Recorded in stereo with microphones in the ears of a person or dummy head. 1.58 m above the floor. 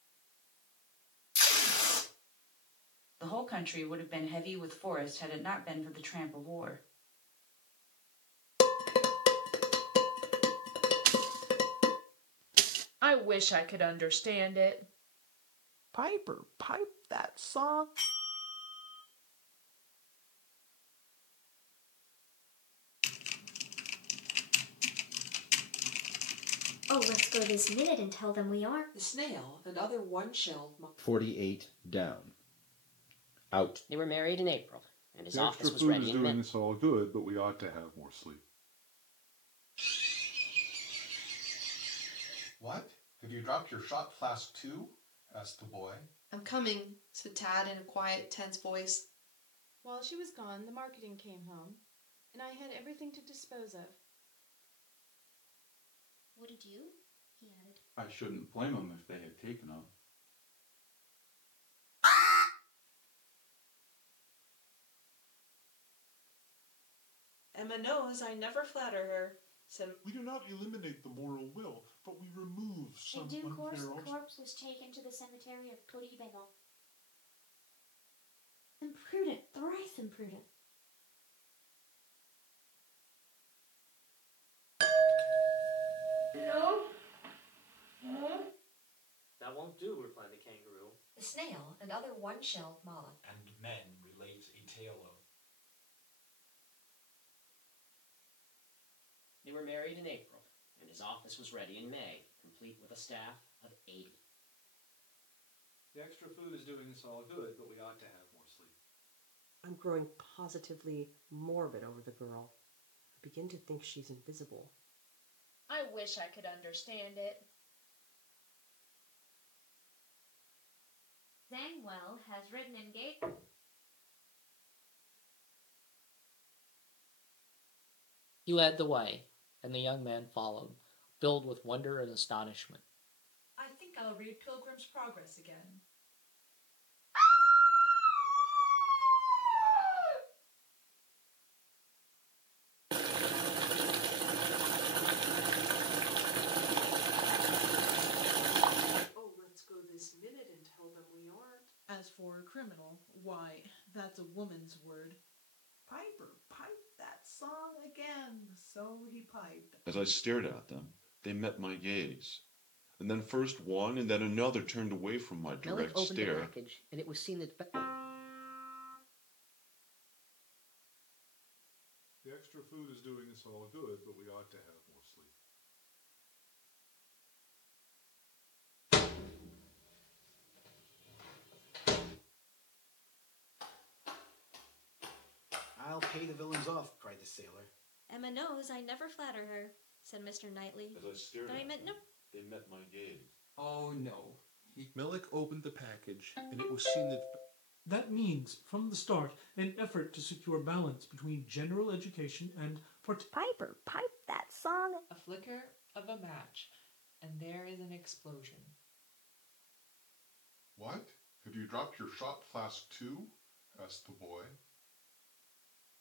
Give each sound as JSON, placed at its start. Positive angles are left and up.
{"t": 1.4, "sound": "tape being pulled", "side_deg": 25, "distance_m": 2.5}
{"t": 3.2, "sound": "a woman speaking", "side_deg": 0, "distance_m": 3.5}
{"t": 8.6, "sound": "dishes clattering", "side_deg": 25, "distance_m": 0.9}
{"t": 11.1, "sound": "a pop", "side_deg": -45, "distance_m": 0.6}
{"t": 13.0, "sound": "a woman speaking", "side_deg": -60, "distance_m": 1.1}
{"t": 15.9, "sound": "a woman speaking", "side_deg": -30, "distance_m": 0.7}
{"t": 18.0, "sound": "a bell", "side_deg": 20, "distance_m": 3.5}
{"t": 23.0, "sound": "typing on a keyboard", "side_deg": 40, "distance_m": 0.7}
{"t": 26.9, "sound": "a woman speaking", "side_deg": 60, "distance_m": 2.5}
{"t": 28.9, "sound": "a woman speaking", "side_deg": 25, "distance_m": 4.0}
{"t": 31.0, "sound": "a man speaking", "side_deg": 25, "distance_m": 0.6}
{"t": 33.9, "sound": "a man speaking", "side_deg": 20, "distance_m": 1.1}
{"t": 35.3, "sound": "a man speaking", "side_deg": -45, "distance_m": 0.7}
{"t": 39.8, "sound": "a bird", "side_deg": -35, "distance_m": 2.0}
{"t": 42.6, "sound": "a man speaking", "side_deg": 20, "distance_m": 5.0}
{"t": 46.3, "sound": "a woman speaking", "side_deg": 55, "distance_m": 2.5}
{"t": 49.8, "sound": "a woman speaking", "side_deg": -20, "distance_m": 2.0}
{"t": 56.4, "sound": "a woman speaking", "side_deg": 45, "distance_m": 4.0}
{"t": 58.0, "sound": "a man speaking", "side_deg": 40, "distance_m": 3.0}
{"t": 62.0, "sound": "an alarm", "side_deg": 45, "distance_m": 2.5}
{"t": 67.5, "sound": "a woman speaking", "side_deg": 55, "distance_m": 3.5}
{"t": 70.0, "sound": "a man speaking", "side_deg": 25, "distance_m": 2.5}
{"t": 73.1, "sound": "a woman speaking", "side_deg": 20, "distance_m": 4.0}
{"t": 78.8, "sound": "a woman speaking", "side_deg": 55, "distance_m": 1.4}
{"t": 84.8, "sound": "a chime", "side_deg": -35, "distance_m": 1.8}
{"t": 86.3, "sound": "a child speaking", "side_deg": -15, "distance_m": 0.9}
{"t": 89.4, "sound": "a man speaking", "side_deg": 15, "distance_m": 4.0}
{"t": 91.2, "sound": "a woman speaking", "side_deg": 0, "distance_m": 4.5}
{"t": 93.2, "sound": "a man speaking", "side_deg": 40, "distance_m": 5.5}
{"t": 99.4, "sound": "a man speaking", "side_deg": 35, "distance_m": 3.5}
{"t": 105.9, "sound": "a man speaking", "side_deg": 30, "distance_m": 4.0}
{"t": 109.6, "sound": "a woman speaking", "side_deg": -60, "distance_m": 0.9}
{"t": 115.7, "sound": "a woman speaking", "side_deg": 20, "distance_m": 3.0}
{"t": 121.5, "sound": "a woman speaking", "side_deg": 15, "distance_m": 2.5}
{"t": 123.2, "sound": "knocking", "side_deg": -10, "distance_m": 3.5}
{"t": 128.5, "sound": "a man speaking", "side_deg": 30, "distance_m": 1.1}
{"t": 133.6, "sound": "a woman speaking", "side_deg": 45, "distance_m": 5.0}
{"t": 137.2, "sound": "a scream", "side_deg": -10, "distance_m": 2.0}
{"t": 142.9, "sound": "boiling", "side_deg": -30, "distance_m": 0.9}
{"t": 149.2, "sound": "a woman speaking", "side_deg": 70, "distance_m": 3.5}
{"t": 151.9, "sound": "a woman speaking", "side_deg": 65, "distance_m": 2.0}
{"t": 155.9, "sound": "a woman speaking", "side_deg": 60, "distance_m": 3.5}
{"t": 159.9, "sound": "a man speaking", "side_deg": 0, "distance_m": 1.6}
{"t": 165.6, "sound": "a man speaking", "side_deg": -10, "distance_m": 0.6}
{"t": 167.7, "sound": "a piano", "side_deg": -5, "distance_m": 4.0}
{"t": 172.2, "sound": "a man speaking", "side_deg": 65, "distance_m": 2.5}
{"t": 178.9, "sound": "a thud", "side_deg": 55, "distance_m": 3.0}
{"t": 183.6, "sound": "footsteps", "side_deg": 45, "distance_m": 3.5}
{"t": 185.8, "sound": "a man speaking", "side_deg": 15, "distance_m": 2.5}
{"t": 188.1, "sound": "a woman speaking", "side_deg": 60, "distance_m": 1.4}
{"t": 190.9, "sound": "a man speaking", "side_deg": 40, "distance_m": 5.0}
{"t": 193.6, "sound": "a woman speaking", "side_deg": 45, "distance_m": 3.0}
{"t": 194.9, "sound": "a man speaking", "side_deg": -60, "distance_m": 1.1}
{"t": 196.4, "sound": "a ringtone", "side_deg": 25, "distance_m": 4.5}
{"t": 197.9, "sound": "a man speaking", "side_deg": 85, "distance_m": 1.1}
{"t": 203.3, "sound": "a woman speaking", "side_deg": -15, "distance_m": 0.5}
{"t": 205.1, "sound": "a woman speaking", "side_deg": 35, "distance_m": 3.5}
{"t": 210.8, "sound": "a man speaking", "side_deg": 0, "distance_m": 3.5}